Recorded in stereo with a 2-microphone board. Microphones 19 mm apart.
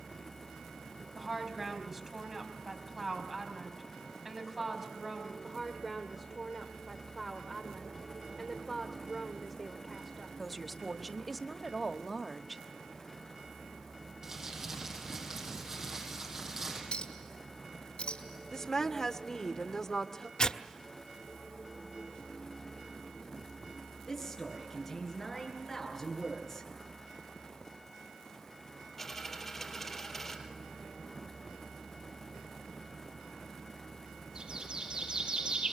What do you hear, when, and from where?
1.1 s a woman speaking: 10° right (ahead or behind), 5 m
5.4 s a woman speaking: centre (ahead or behind), 1.7 m
10.4 s a woman speaking: centre (ahead or behind), 1.2 m
14.2 s crumpling: 25° right (ahead or behind), 8 m
16.9 s a clink: 70° left (ahead or behind), 4 m
18.5 s a woman speaking: 30° left (ahead or behind), 1.6 m
20.4 s tearing paper: 45° left (ahead or behind), 1.2 m
24.1 s a man speaking: 10° left (ahead or behind), 9.5 m
29.0 s a dropped coin: 15° left (ahead or behind), 4.5 m
34.4 s a bird: 65° right (ahead or behind), 6 m